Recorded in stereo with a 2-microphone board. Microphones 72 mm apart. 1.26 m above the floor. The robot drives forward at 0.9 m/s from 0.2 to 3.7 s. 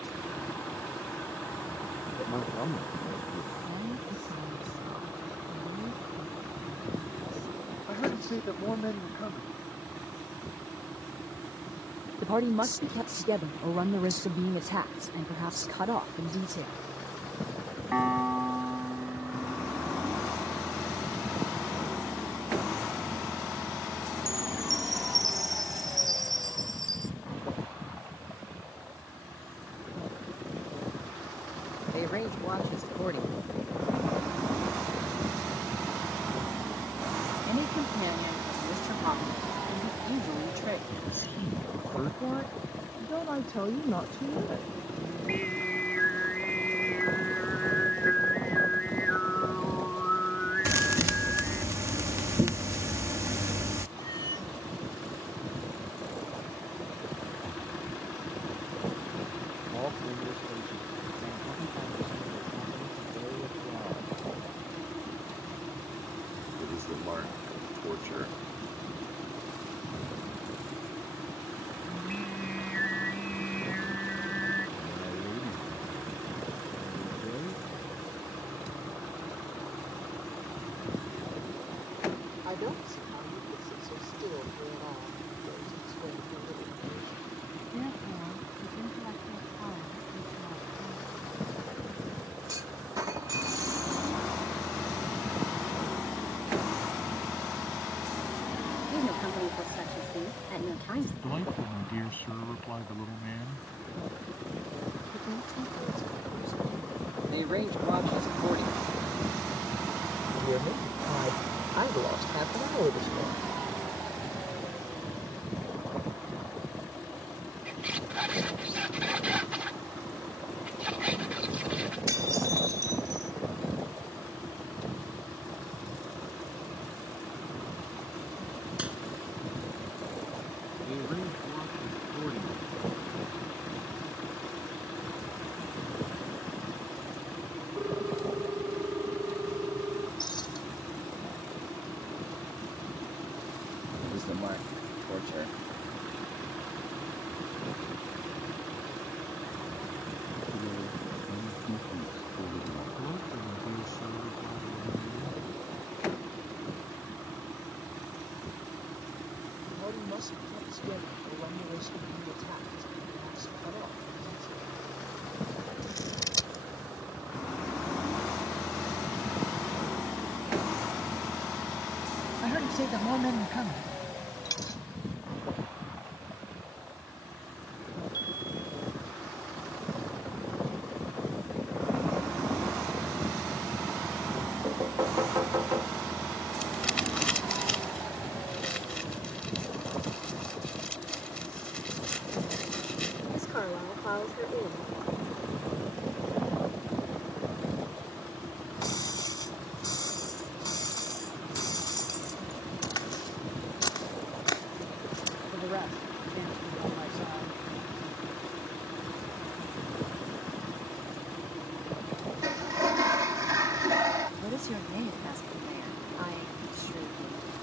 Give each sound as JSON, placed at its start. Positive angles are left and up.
{"t": 2.2, "sound": "a man speaking", "side_deg": 30}
{"t": 3.6, "sound": "a woman speaking", "side_deg": -80}
{"t": 7.9, "sound": "a man speaking", "side_deg": 50}
{"t": 12.2, "sound": "a woman speaking", "side_deg": -55}
{"t": 17.9, "sound": "a piano", "side_deg": -20}
{"t": 24.3, "sound": "a chime", "side_deg": -55}
{"t": 31.9, "sound": "a man speaking", "side_deg": 40}
{"t": 37.5, "sound": "a woman speaking", "side_deg": -55}
{"t": 40.9, "sound": "a man speaking", "side_deg": 25}
{"t": 42.2, "sound": "a woman speaking", "side_deg": 20}
{"t": 45.0, "sound": "singing", "side_deg": 15}
{"t": 50.6, "sound": "a thud", "side_deg": -40}
{"t": 54.0, "sound": "a cat meowing", "side_deg": 65}
{"t": 57.4, "sound": "a cupboard door", "side_deg": 5}
{"t": 59.7, "sound": "a man speaking", "side_deg": -20}
{"t": 66.6, "sound": "a man speaking", "side_deg": -35}
{"t": 71.9, "sound": "singing", "side_deg": 15}
{"t": 74.8, "sound": "a man speaking", "side_deg": 40}
{"t": 82.5, "sound": "a woman speaking", "side_deg": -65}
{"t": 87.7, "sound": "a woman speaking", "side_deg": 0}
{"t": 92.5, "sound": "a clunk", "side_deg": -50}
{"t": 98.9, "sound": "a woman speaking", "side_deg": 25}
{"t": 101.2, "sound": "a man speaking", "side_deg": 25}
{"t": 105.1, "sound": "a woman speaking", "side_deg": 50}
{"t": 107.3, "sound": "a man speaking", "side_deg": -75}
{"t": 110.4, "sound": "a man speaking", "side_deg": -70}
{"t": 117.7, "sound": "a squeak", "side_deg": -15}
{"t": 122.1, "sound": "dishes clattering", "side_deg": -50}
{"t": 128.8, "sound": "a clap", "side_deg": -15}
{"t": 130.8, "sound": "a man speaking", "side_deg": 5}
{"t": 137.8, "sound": "a ringtone", "side_deg": -50}
{"t": 140.2, "sound": "breaking glass", "side_deg": 75}
{"t": 144.0, "sound": "a man speaking", "side_deg": -80}
{"t": 150.5, "sound": "a man speaking", "side_deg": 70}
{"t": 153.0, "sound": "a man speaking", "side_deg": 55}
{"t": 159.7, "sound": "a woman speaking", "side_deg": -75}
{"t": 165.8, "sound": "scissors", "side_deg": 55}
{"t": 172.4, "sound": "a man speaking", "side_deg": -5}
{"t": 174.4, "sound": "a dropped coin", "side_deg": 60}
{"t": 178.1, "sound": "a chime", "side_deg": 60}
{"t": 184.6, "sound": "knocking", "side_deg": -55}
{"t": 186.6, "sound": "crumpling", "side_deg": 10}
{"t": 193.3, "sound": "a woman speaking", "side_deg": 40}
{"t": 198.8, "sound": "breaking glass", "side_deg": 60}
{"t": 202.8, "sound": "a crack", "side_deg": 70}
{"t": 205.5, "sound": "a man speaking", "side_deg": -55}
{"t": 212.4, "sound": "a sliding door", "side_deg": -55}
{"t": 214.4, "sound": "a woman speaking", "side_deg": -40}